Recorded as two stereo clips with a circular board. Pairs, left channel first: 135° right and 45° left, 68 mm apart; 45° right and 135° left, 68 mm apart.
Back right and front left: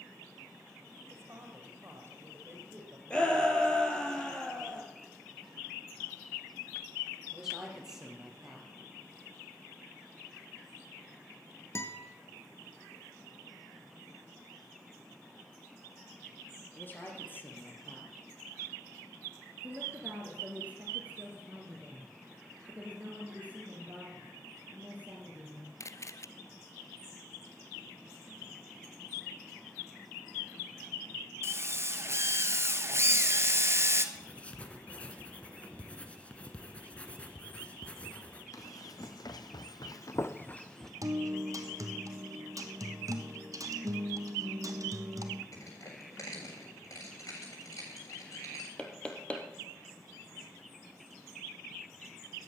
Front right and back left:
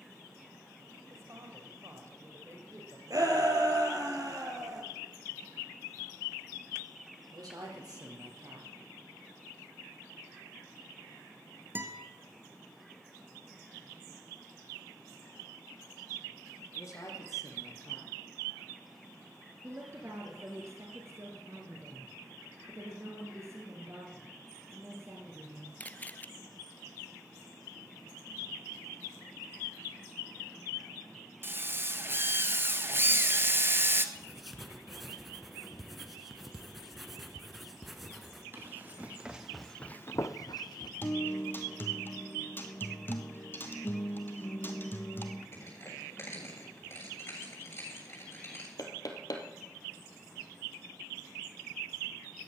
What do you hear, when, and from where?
1.1 s a woman speaking: 95° left, 4 m
3.1 s a shout: 150° left, 3.5 m
7.3 s a woman speaking: 125° left, 4 m
11.8 s a guitar: 170° right, 1.7 m
16.8 s a woman speaking: 80° right, 3 m
19.6 s a woman speaking: 105° left, 2.5 m
25.8 s a camera shutter: 105° right, 0.6 m
31.4 s a drill: 85° left, 1.0 m
34.1 s writing: 140° right, 1.4 m
38.5 s running footsteps: 165° right, 2.5 m; by 40.9 s 50° right, 1.6 m
41.0 s a guitar: 15° left, 1.3 m
45.5 s crushing: 100° right, 8.5 m
48.8 s knocking: 60° right, 1.9 m